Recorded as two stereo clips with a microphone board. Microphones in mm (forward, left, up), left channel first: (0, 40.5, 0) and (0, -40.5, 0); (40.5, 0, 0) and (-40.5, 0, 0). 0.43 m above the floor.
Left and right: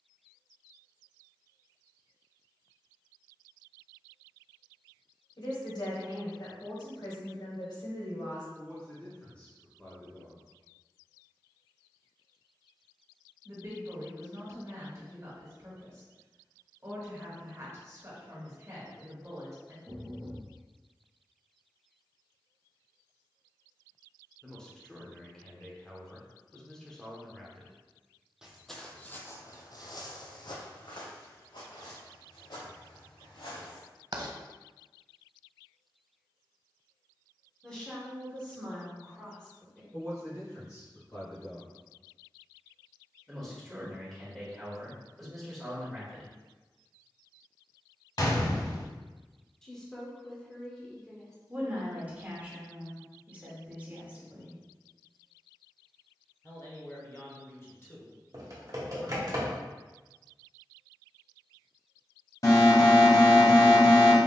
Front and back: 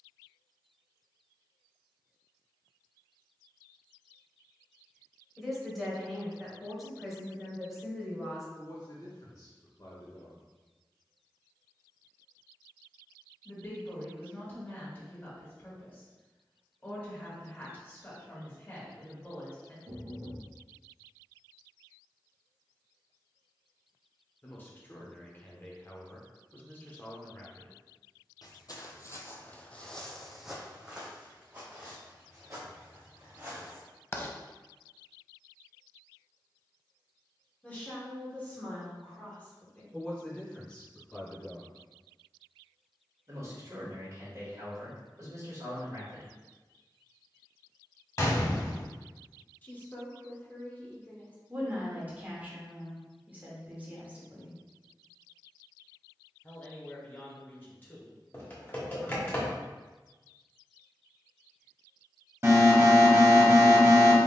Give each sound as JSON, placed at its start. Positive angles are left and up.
{"t": 5.4, "sound": "a woman speaking", "azimuth_deg": 90, "distance_m": 1.5}
{"t": 8.6, "sound": "a man speaking", "azimuth_deg": 20, "distance_m": 1.3}
{"t": 13.4, "sound": "a woman speaking", "azimuth_deg": -55, "distance_m": 1.9}
{"t": 19.9, "sound": "knocking", "azimuth_deg": -175, "distance_m": 1.2}
{"t": 24.4, "sound": "a man speaking", "azimuth_deg": 20, "distance_m": 0.8}
{"t": 28.4, "sound": "footsteps", "azimuth_deg": -5, "distance_m": 0.7}
{"t": 34.1, "sound": "writing", "azimuth_deg": -60, "distance_m": 0.5}
{"t": 37.6, "sound": "a woman speaking", "azimuth_deg": 25, "distance_m": 1.2}
{"t": 39.9, "sound": "a man speaking", "azimuth_deg": 80, "distance_m": 1.8}
{"t": 43.3, "sound": "a man speaking", "azimuth_deg": 175, "distance_m": 1.5}
{"t": 48.2, "sound": "a gunshot", "azimuth_deg": 50, "distance_m": 0.8}
{"t": 49.6, "sound": "a woman speaking", "azimuth_deg": 20, "distance_m": 0.9}
{"t": 51.5, "sound": "a woman speaking", "azimuth_deg": -140, "distance_m": 1.1}
{"t": 56.4, "sound": "a man speaking", "azimuth_deg": 50, "distance_m": 1.2}
{"t": 58.3, "sound": "typing on a keyboard", "azimuth_deg": -60, "distance_m": 1.1}
{"t": 62.4, "sound": "an alarm", "azimuth_deg": 125, "distance_m": 1.5}